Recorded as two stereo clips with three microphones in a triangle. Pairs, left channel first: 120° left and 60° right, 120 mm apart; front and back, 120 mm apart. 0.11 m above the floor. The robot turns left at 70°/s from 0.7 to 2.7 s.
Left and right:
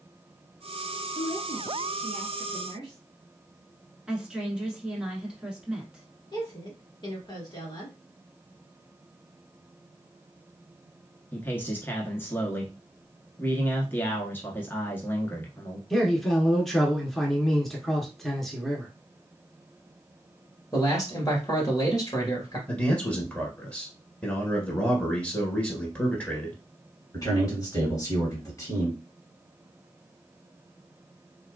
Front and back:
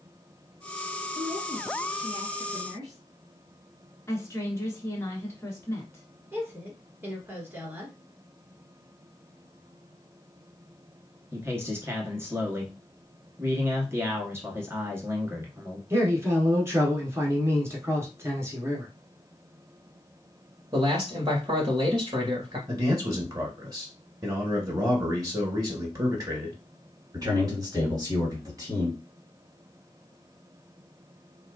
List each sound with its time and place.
1.1 s a woman speaking: 115° right, 2 m; by 3.0 s 135° left, 2 m
4.1 s a woman speaking: 10° left, 1.2 m
6.3 s a woman speaking: 120° left, 1.7 m
11.3 s a man speaking: 155° left, 1.1 m
15.9 s a man speaking: 155° right, 1.2 m
20.7 s a man speaking: 155° left, 1.5 m
22.7 s a man speaking: 175° right, 1.4 m
27.1 s a man speaking: 150° left, 2 m